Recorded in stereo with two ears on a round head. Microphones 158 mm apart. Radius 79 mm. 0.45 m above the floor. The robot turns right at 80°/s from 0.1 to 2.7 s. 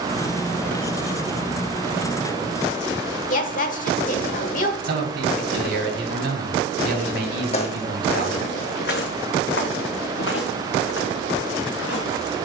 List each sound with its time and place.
3.3 s a woman speaking: 50° left (ahead or behind), 1.2 m
4.8 s a man speaking: 70° right (ahead or behind), 2.5 m
7.5 s footsteps: 40° left (ahead or behind), 1.1 m; by 12.0 s 80° left, 3 m